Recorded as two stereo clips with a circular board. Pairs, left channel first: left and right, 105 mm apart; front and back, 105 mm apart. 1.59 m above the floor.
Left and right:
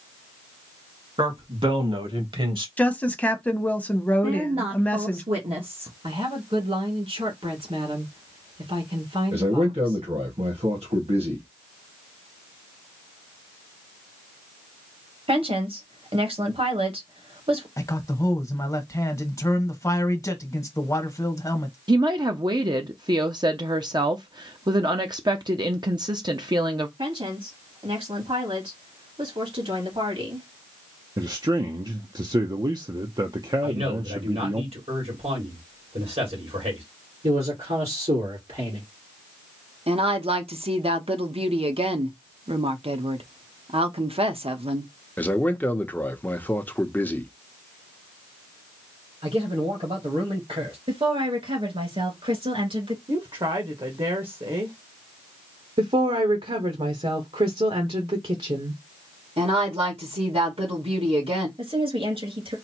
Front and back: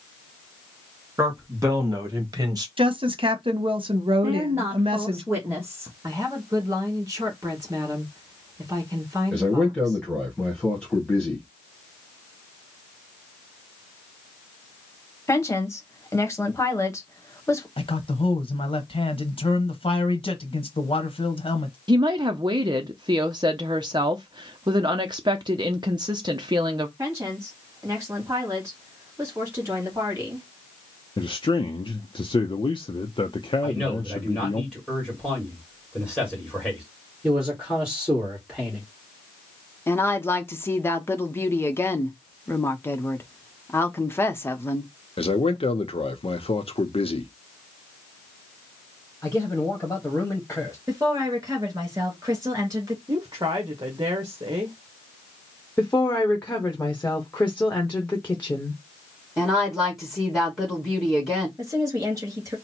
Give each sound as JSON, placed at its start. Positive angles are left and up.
{"t": 1.2, "sound": "a man speaking", "azimuth_deg": -120, "distance_m": 2.5}
{"t": 2.8, "sound": "a woman speaking", "azimuth_deg": 165, "distance_m": 0.9}
{"t": 4.2, "sound": "a woman speaking", "azimuth_deg": -115, "distance_m": 1.1}
{"t": 6.0, "sound": "a woman speaking", "azimuth_deg": -120, "distance_m": 2.5}
{"t": 9.3, "sound": "a man speaking", "azimuth_deg": -80, "distance_m": 1.8}
{"t": 15.3, "sound": "a woman speaking", "azimuth_deg": -65, "distance_m": 1.3}
{"t": 17.8, "sound": "a man speaking", "azimuth_deg": 30, "distance_m": 1.3}
{"t": 21.9, "sound": "a woman speaking", "azimuth_deg": -135, "distance_m": 0.6}
{"t": 27.0, "sound": "a woman speaking", "azimuth_deg": -115, "distance_m": 2.0}
{"t": 31.2, "sound": "a man speaking", "azimuth_deg": -40, "distance_m": 0.6}
{"t": 33.6, "sound": "a man speaking", "azimuth_deg": -95, "distance_m": 2.5}
{"t": 37.2, "sound": "a man speaking", "azimuth_deg": -95, "distance_m": 2.0}
{"t": 39.9, "sound": "a woman speaking", "azimuth_deg": -65, "distance_m": 0.8}
{"t": 45.2, "sound": "a man speaking", "azimuth_deg": 15, "distance_m": 0.8}
{"t": 49.2, "sound": "a man speaking", "azimuth_deg": -75, "distance_m": 1.5}
{"t": 50.9, "sound": "a woman speaking", "azimuth_deg": -120, "distance_m": 2.5}
{"t": 53.1, "sound": "a woman speaking", "azimuth_deg": -130, "distance_m": 1.1}
{"t": 55.8, "sound": "a woman speaking", "azimuth_deg": -70, "distance_m": 1.1}
{"t": 59.4, "sound": "a woman speaking", "azimuth_deg": -90, "distance_m": 1.9}
{"t": 61.6, "sound": "a woman speaking", "azimuth_deg": -120, "distance_m": 2.5}